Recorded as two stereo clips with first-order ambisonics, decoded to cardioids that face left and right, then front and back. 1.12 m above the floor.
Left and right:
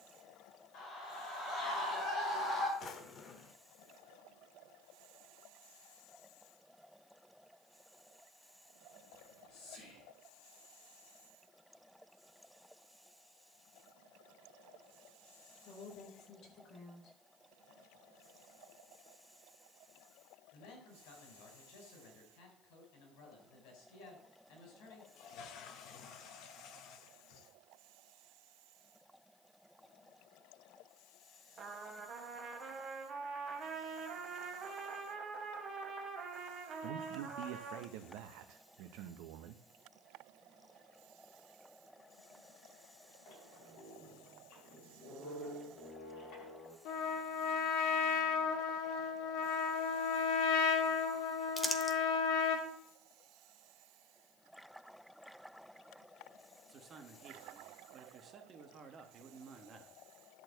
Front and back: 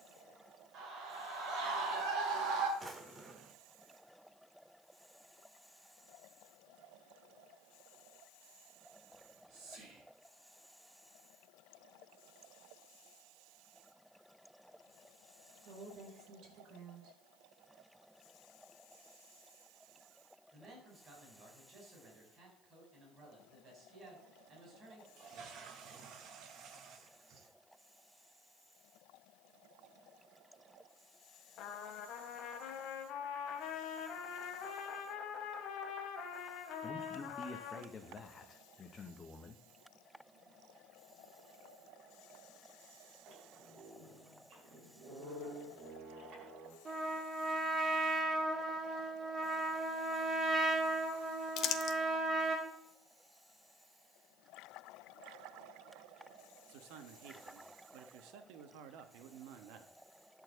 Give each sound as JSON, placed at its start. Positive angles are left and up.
{"t": 0.7, "sound": "a scream", "azimuth_deg": 140, "distance_m": 3.0}
{"t": 2.8, "sound": "a drawer", "azimuth_deg": 115, "distance_m": 0.8}
{"t": 9.1, "sound": "whispering", "azimuth_deg": 145, "distance_m": 6.5}
{"t": 15.7, "sound": "a woman speaking", "azimuth_deg": 140, "distance_m": 5.0}
{"t": 20.5, "sound": "a man speaking", "azimuth_deg": 115, "distance_m": 5.0}
{"t": 25.2, "sound": "a toilet flushing", "azimuth_deg": 130, "distance_m": 1.0}
{"t": 31.6, "sound": "a trumpet", "azimuth_deg": -30, "distance_m": 1.4}
{"t": 36.8, "sound": "a man speaking", "azimuth_deg": -70, "distance_m": 0.8}
{"t": 43.2, "sound": "a squeak", "azimuth_deg": 130, "distance_m": 7.5}
{"t": 46.9, "sound": "a trumpet", "azimuth_deg": 110, "distance_m": 1.9}
{"t": 51.6, "sound": "crumpling", "azimuth_deg": 5, "distance_m": 1.0}
{"t": 56.7, "sound": "a man speaking", "azimuth_deg": -155, "distance_m": 1.3}